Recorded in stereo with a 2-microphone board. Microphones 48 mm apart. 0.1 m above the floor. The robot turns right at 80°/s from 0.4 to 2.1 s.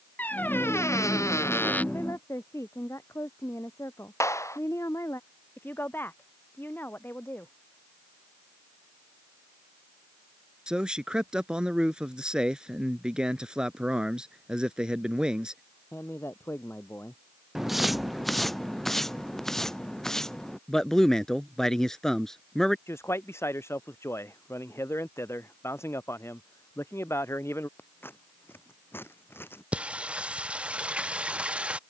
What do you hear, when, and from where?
0.2 s a squeak: 35° left; by 1.8 s 150° left
1.9 s a woman speaking: 65° left (ahead or behind); by 5.2 s 75° left (ahead or behind)
4.2 s a clap: 80° left
5.6 s a woman speaking: 45° left (ahead or behind)
10.7 s a man speaking: 15° right (ahead or behind)
15.9 s a man speaking: 50° left (ahead or behind)
17.6 s footsteps: 5° right (ahead or behind); by 20.6 s 10° left (ahead or behind)
20.7 s a man speaking: 10° left (ahead or behind)
22.9 s a man speaking: 60° left (ahead or behind)
27.8 s scissors: 45° left (ahead or behind)
29.7 s singing: 25° right (ahead or behind)